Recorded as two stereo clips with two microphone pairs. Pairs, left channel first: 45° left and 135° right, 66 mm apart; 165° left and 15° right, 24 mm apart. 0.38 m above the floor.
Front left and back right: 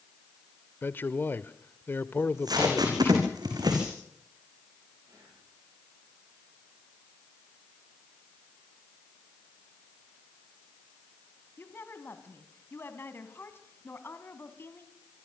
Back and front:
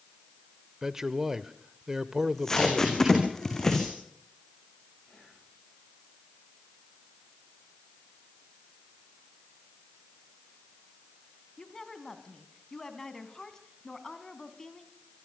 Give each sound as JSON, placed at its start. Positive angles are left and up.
{"t": 0.8, "sound": "a man speaking", "azimuth_deg": 40, "distance_m": 1.0}
{"t": 2.2, "sound": "tape being pulled", "azimuth_deg": -125, "distance_m": 6.0}
{"t": 5.1, "sound": "whispering", "azimuth_deg": -160, "distance_m": 10.0}
{"t": 11.6, "sound": "a woman speaking", "azimuth_deg": 100, "distance_m": 3.0}